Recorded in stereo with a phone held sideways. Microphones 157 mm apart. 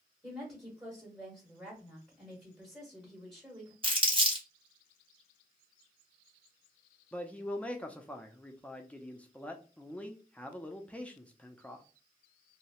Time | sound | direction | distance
0.2 | a woman speaking | 5° right (ahead or behind) | 1.4 m
3.8 | crumpling | 35° right (ahead or behind) | 1.0 m
7.1 | a man speaking | 10° left (ahead or behind) | 0.5 m